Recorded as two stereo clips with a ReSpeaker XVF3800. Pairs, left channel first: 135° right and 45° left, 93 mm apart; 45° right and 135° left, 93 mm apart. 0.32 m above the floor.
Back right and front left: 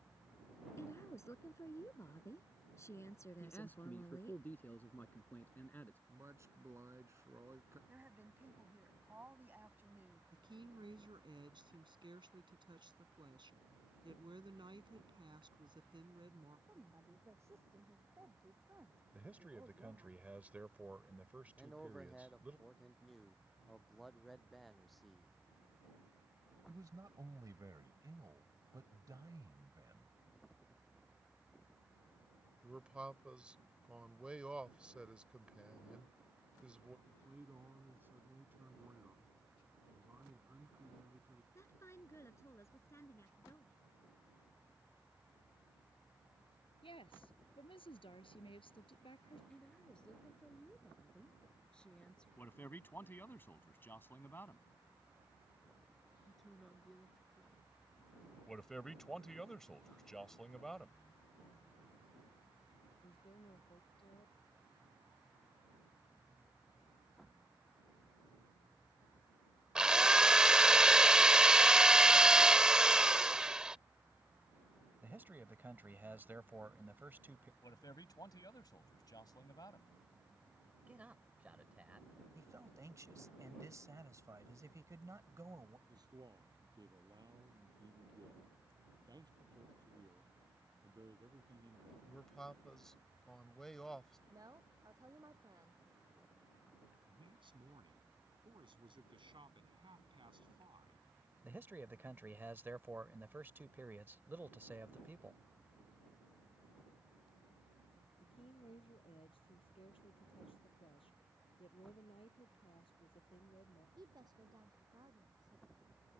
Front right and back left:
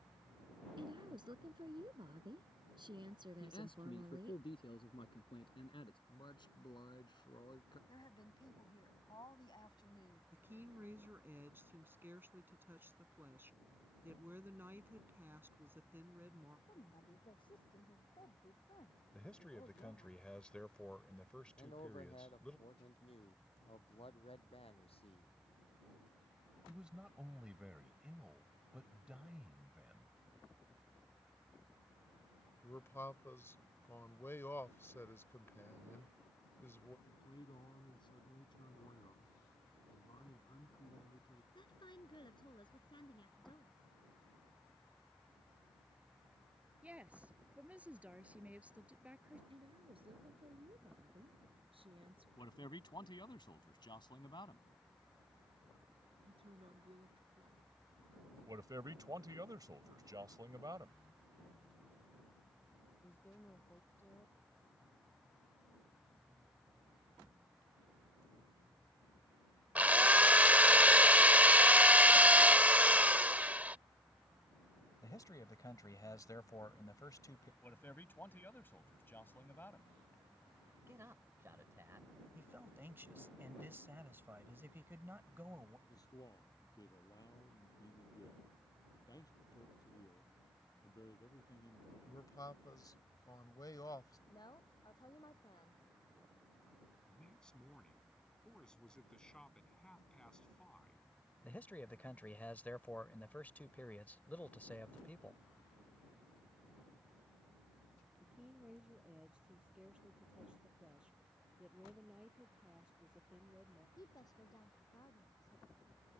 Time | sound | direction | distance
0.8 | a woman speaking | 170° left | ?
3.4 | a man speaking | 65° right | ?
6.1 | a man speaking | 10° right | ?
7.9 | a woman speaking | 20° right | ?
10.3 | a woman speaking | 70° left | ?
16.7 | a woman speaking | 15° right | ?
19.1 | a man speaking | 15° left | ?
21.6 | a man speaking | 45° right | ?
26.7 | a man speaking | 60° left | ?
32.6 | a man speaking | 20° right | ?
37.1 | a man speaking | 20° right | ?
41.5 | a woman speaking | 75° right | ?
46.8 | a woman speaking | 150° right | ?
49.5 | a woman speaking | 145° left | ?
52.4 | a man speaking | 70° right | ?
56.3 | a woman speaking | 135° left | ?
58.5 | a man speaking | 140° left | ?
63.0 | a woman speaking | 115° right | ?
69.8 | a drill | 105° left | ?
75.0 | a man speaking | 15° right | ?
77.6 | a man speaking | 110° right | ?
80.9 | a man speaking | 105° left | ?
82.3 | a man speaking | 80° left | ?
85.9 | a man speaking | 5° left | ?
92.1 | a man speaking | 50° right | ?
94.3 | a woman speaking | 5° right | ?
97.1 | a man speaking | 35° left | ?
101.4 | a man speaking | 10° left | ?
108.2 | a woman speaking | 145° right | ?
114.0 | a woman speaking | 5° left | ?